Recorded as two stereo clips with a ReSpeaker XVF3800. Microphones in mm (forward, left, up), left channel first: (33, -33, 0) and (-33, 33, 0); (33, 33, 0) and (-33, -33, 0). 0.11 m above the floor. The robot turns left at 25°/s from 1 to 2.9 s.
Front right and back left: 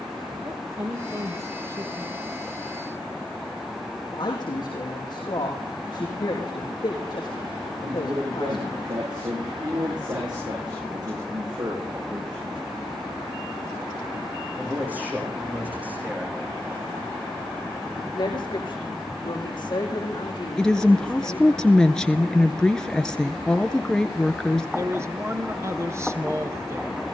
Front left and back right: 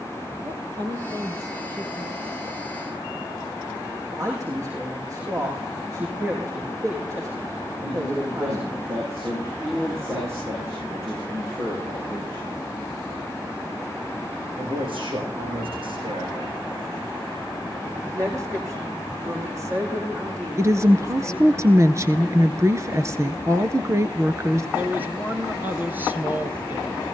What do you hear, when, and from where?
0.4 s a woman speaking: 165° right, 3 m; by 2.2 s 160° left, 3 m
4.1 s a man speaking: 85° right, 4.5 m
7.8 s a man speaking: 165° left, 7.5 m
14.6 s a man speaking: 155° right, 7 m
18.1 s a woman speaking: 80° right, 5.5 m
20.6 s a woman speaking: 125° right, 1.2 m
24.8 s a man speaking: 170° left, 1.4 m